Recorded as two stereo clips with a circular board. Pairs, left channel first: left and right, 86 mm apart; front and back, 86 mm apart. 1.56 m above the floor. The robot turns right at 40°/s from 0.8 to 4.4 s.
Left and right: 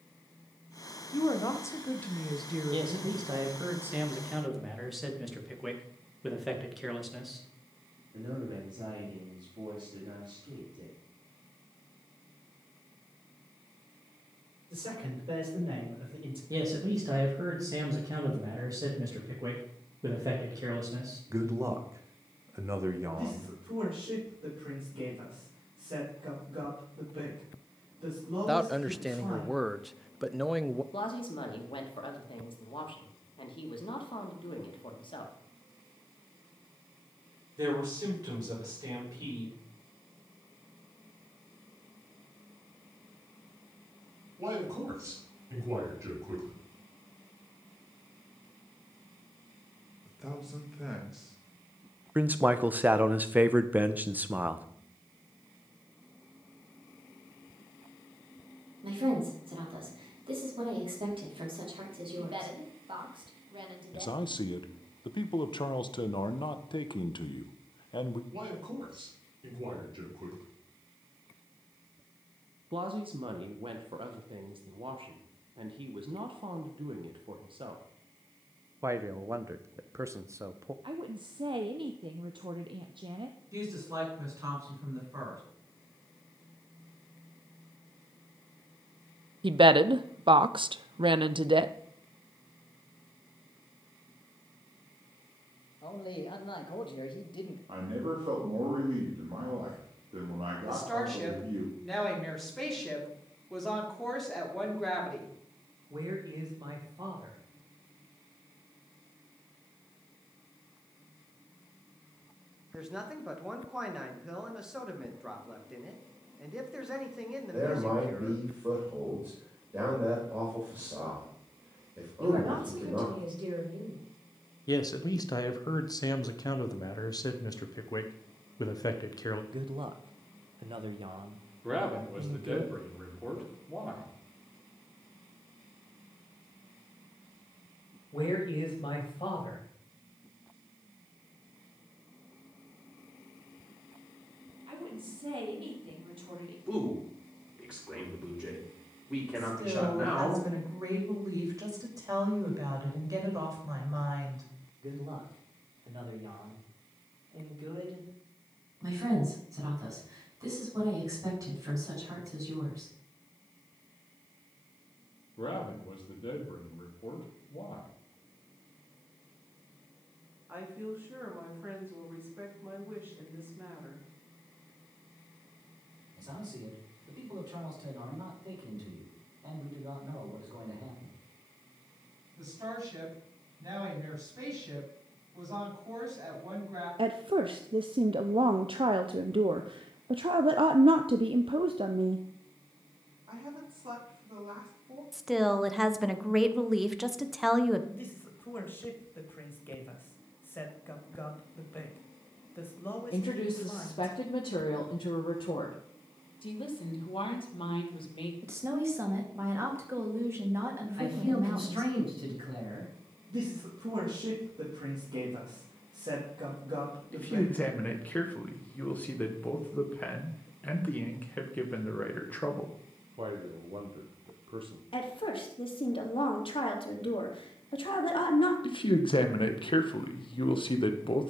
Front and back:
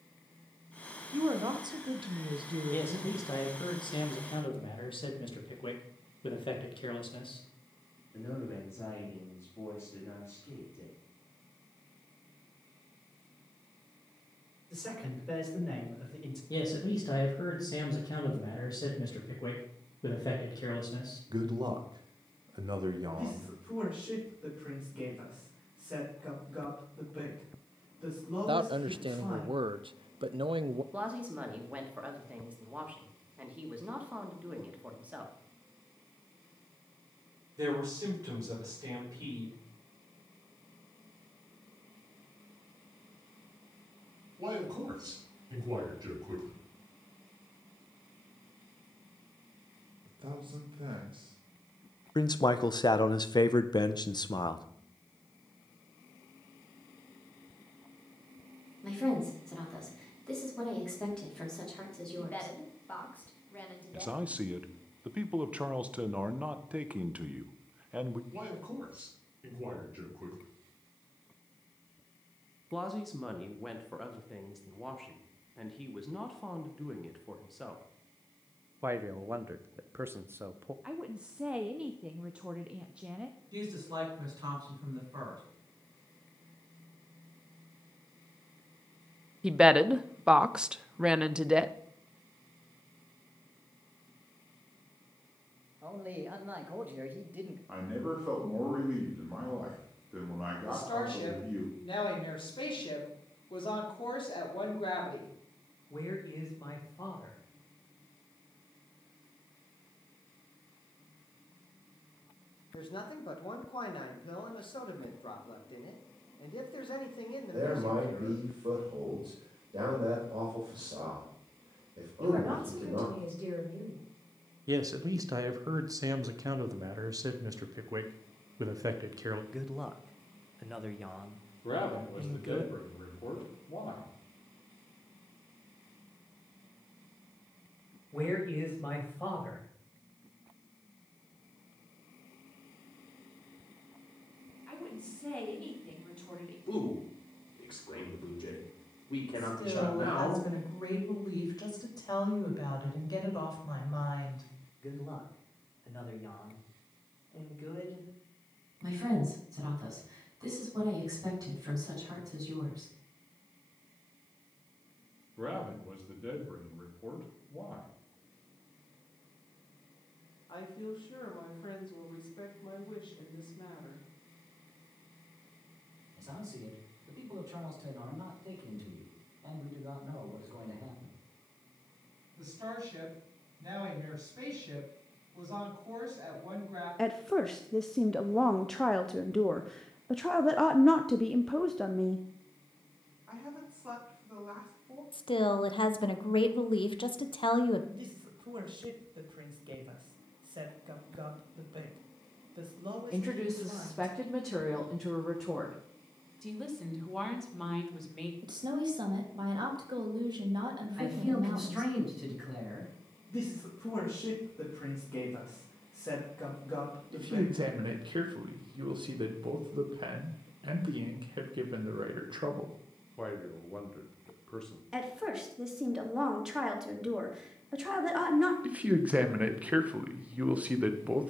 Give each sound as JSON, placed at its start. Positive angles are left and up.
{"t": 1.1, "sound": "a woman speaking", "azimuth_deg": 125, "distance_m": 1.3}
{"t": 2.7, "sound": "a man speaking", "azimuth_deg": -65, "distance_m": 2.0}
{"t": 8.1, "sound": "a man speaking", "azimuth_deg": -65, "distance_m": 4.0}
{"t": 14.7, "sound": "a man speaking", "azimuth_deg": -85, "distance_m": 6.0}
{"t": 16.5, "sound": "a man speaking", "azimuth_deg": -40, "distance_m": 2.0}
{"t": 21.3, "sound": "a man speaking", "azimuth_deg": -145, "distance_m": 1.5}
{"t": 23.1, "sound": "a man speaking", "azimuth_deg": -100, "distance_m": 6.0}
{"t": 28.5, "sound": "a man speaking", "azimuth_deg": 180, "distance_m": 0.5}
{"t": 30.9, "sound": "a woman speaking", "azimuth_deg": 110, "distance_m": 2.0}
{"t": 37.6, "sound": "a man speaking", "azimuth_deg": -130, "distance_m": 7.0}
{"t": 44.4, "sound": "a man speaking", "azimuth_deg": -140, "distance_m": 5.5}
{"t": 50.0, "sound": "a man speaking", "azimuth_deg": -175, "distance_m": 1.8}
{"t": 52.1, "sound": "a man speaking", "azimuth_deg": -20, "distance_m": 0.8}
{"t": 58.8, "sound": "a woman speaking", "azimuth_deg": -80, "distance_m": 4.5}
{"t": 62.2, "sound": "a woman speaking", "azimuth_deg": -70, "distance_m": 2.5}
{"t": 63.9, "sound": "a man speaking", "azimuth_deg": 110, "distance_m": 0.9}
{"t": 68.3, "sound": "a man speaking", "azimuth_deg": -110, "distance_m": 4.0}
{"t": 72.7, "sound": "a woman speaking", "azimuth_deg": -85, "distance_m": 1.1}
{"t": 78.8, "sound": "a man speaking", "azimuth_deg": -130, "distance_m": 0.7}
{"t": 80.8, "sound": "a woman speaking", "azimuth_deg": -100, "distance_m": 0.7}
{"t": 83.5, "sound": "a woman speaking", "azimuth_deg": -140, "distance_m": 6.5}
{"t": 89.4, "sound": "a woman speaking", "azimuth_deg": -100, "distance_m": 0.6}
{"t": 95.8, "sound": "a man speaking", "azimuth_deg": 110, "distance_m": 1.9}
{"t": 97.7, "sound": "a man speaking", "azimuth_deg": -95, "distance_m": 2.5}
{"t": 100.7, "sound": "a woman speaking", "azimuth_deg": 5, "distance_m": 3.5}
{"t": 105.9, "sound": "a man speaking", "azimuth_deg": -45, "distance_m": 2.5}
{"t": 112.7, "sound": "a man speaking", "azimuth_deg": -5, "distance_m": 2.0}
{"t": 117.5, "sound": "a man speaking", "azimuth_deg": -155, "distance_m": 3.5}
{"t": 122.2, "sound": "a woman speaking", "azimuth_deg": -115, "distance_m": 6.0}
{"t": 124.7, "sound": "a man speaking", "azimuth_deg": 135, "distance_m": 1.1}
{"t": 129.5, "sound": "a man speaking", "azimuth_deg": -90, "distance_m": 1.0}
{"t": 131.6, "sound": "a man speaking", "azimuth_deg": 0, "distance_m": 3.5}
{"t": 138.1, "sound": "a man speaking", "azimuth_deg": 65, "distance_m": 3.0}
{"t": 144.7, "sound": "a woman speaking", "azimuth_deg": -75, "distance_m": 4.5}
{"t": 146.7, "sound": "a man speaking", "azimuth_deg": -10, "distance_m": 4.0}
{"t": 149.3, "sound": "a woman speaking", "azimuth_deg": -40, "distance_m": 4.0}
{"t": 154.8, "sound": "a man speaking", "azimuth_deg": -60, "distance_m": 3.5}
{"t": 158.8, "sound": "a woman speaking", "azimuth_deg": -135, "distance_m": 8.0}
{"t": 165.4, "sound": "a man speaking", "azimuth_deg": 85, "distance_m": 2.5}
{"t": 170.5, "sound": "a woman speaking", "azimuth_deg": -20, "distance_m": 3.0}
{"t": 176.2, "sound": "a man speaking", "azimuth_deg": -130, "distance_m": 6.0}
{"t": 182.4, "sound": "a woman speaking", "azimuth_deg": -135, "distance_m": 8.0}
{"t": 187.0, "sound": "a woman speaking", "azimuth_deg": -85, "distance_m": 0.6}
{"t": 193.3, "sound": "a woman speaking", "azimuth_deg": -105, "distance_m": 5.0}
{"t": 195.1, "sound": "a woman speaking", "azimuth_deg": 0, "distance_m": 1.0}
{"t": 197.9, "sound": "a man speaking", "azimuth_deg": 160, "distance_m": 2.0}
{"t": 203.1, "sound": "a woman speaking", "azimuth_deg": 90, "distance_m": 1.4}
{"t": 206.4, "sound": "a woman speaking", "azimuth_deg": 85, "distance_m": 2.5}
{"t": 208.4, "sound": "a woman speaking", "azimuth_deg": -150, "distance_m": 2.5}
{"t": 211.0, "sound": "a man speaking", "azimuth_deg": -95, "distance_m": 8.0}
{"t": 213.3, "sound": "a man speaking", "azimuth_deg": -65, "distance_m": 3.0}
{"t": 217.1, "sound": "a man speaking", "azimuth_deg": 165, "distance_m": 1.3}
{"t": 223.2, "sound": "a man speaking", "azimuth_deg": -80, "distance_m": 1.4}
{"t": 224.9, "sound": "a woman speaking", "azimuth_deg": 100, "distance_m": 2.5}
{"t": 228.6, "sound": "a man speaking", "azimuth_deg": 110, "distance_m": 1.2}